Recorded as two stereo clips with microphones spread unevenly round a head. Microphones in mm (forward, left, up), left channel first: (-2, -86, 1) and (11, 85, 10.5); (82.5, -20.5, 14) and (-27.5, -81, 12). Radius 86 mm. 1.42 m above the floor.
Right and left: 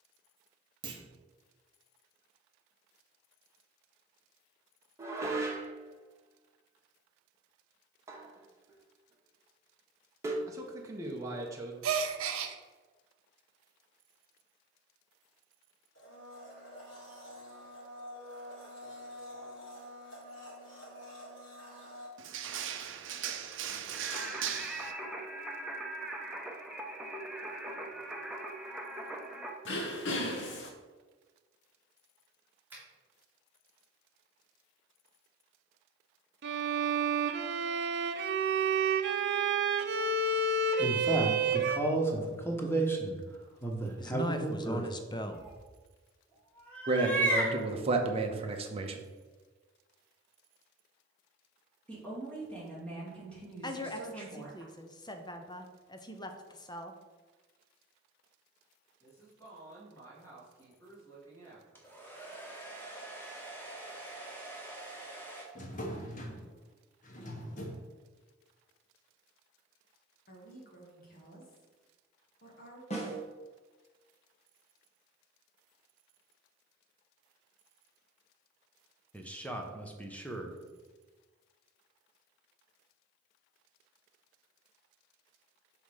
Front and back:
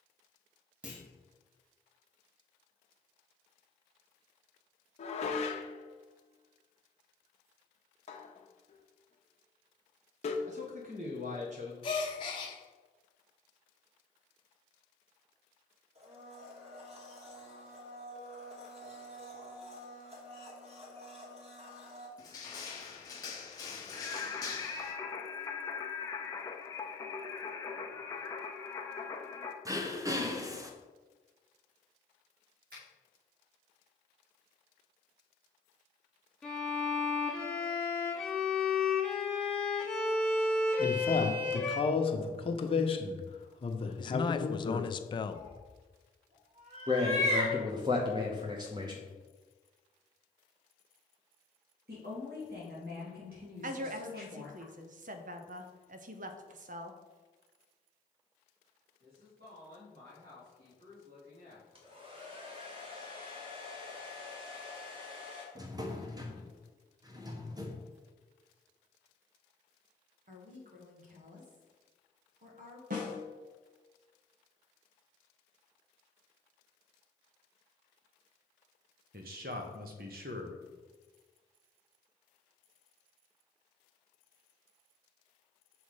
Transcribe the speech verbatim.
I took the canoe why I chose. In fact, the cause of the cultivation of the His knife was on his belt. Grant interrupted with a flat demand for an explanation. The only thing a man continues As to your Excellency for... pleases, said Vampa as he left the cell. Missus Bond, my housekeeper, is looking after. His shot must be sure.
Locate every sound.
0.8 s a clunk: 130° left, 0.8 m
5.0 s dishes clattering: 15° left, 0.9 m
10.5 s a man speaking: 160° left, 0.8 m
11.8 s a gasp: 95° left, 0.7 m
15.9 s a blender: 115° right, 2.5 m
22.2 s crushing: 100° left, 0.6 m
23.9 s singing: 10° left, 0.7 m
29.6 s throat clearing: 90° right, 1.0 m
32.7 s a finger snap: 165° left, 2.5 m
36.4 s a violin: 115° left, 0.6 m
40.8 s a man speaking: 15° right, 1.0 m
44.0 s a man speaking: 25° right, 0.6 m
45.3 s a cat meowing: 175° right, 1.3 m
46.9 s a man speaking: 140° left, 0.8 m
51.9 s a woman speaking: straight behind, 2 m
53.6 s a woman speaking: 160° right, 0.6 m
59.0 s a woman speaking: 170° right, 2.5 m
61.8 s a hair dryer: 170° right, 1.0 m
65.5 s a drawer: 110° right, 0.9 m
70.3 s a woman speaking: 135° right, 1.7 m
72.9 s a snare drum: 150° right, 1.4 m
79.1 s a man speaking: 175° right, 0.8 m